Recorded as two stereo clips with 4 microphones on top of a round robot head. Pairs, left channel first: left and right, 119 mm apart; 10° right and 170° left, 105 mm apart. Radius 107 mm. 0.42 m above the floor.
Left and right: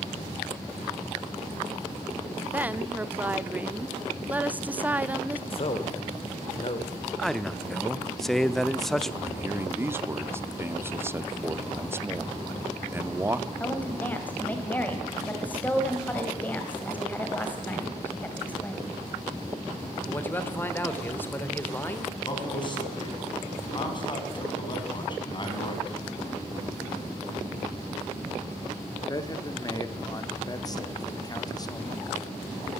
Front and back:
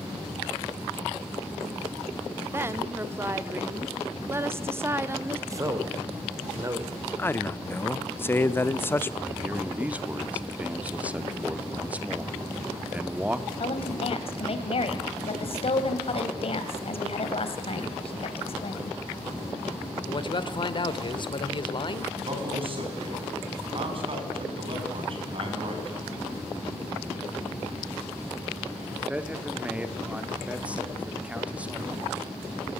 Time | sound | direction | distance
2.5 | a woman speaking | 150° right | 0.8 m
5.5 | a man speaking | 115° left | 1.9 m
7.2 | a man speaking | 5° left | 0.7 m
9.2 | a man speaking | 130° right | 0.9 m
13.6 | a woman speaking | 15° left | 2.5 m
20.1 | a man speaking | 20° left | 1.4 m
22.2 | a man speaking | 140° left | 5 m
29.1 | a man speaking | 100° left | 1.4 m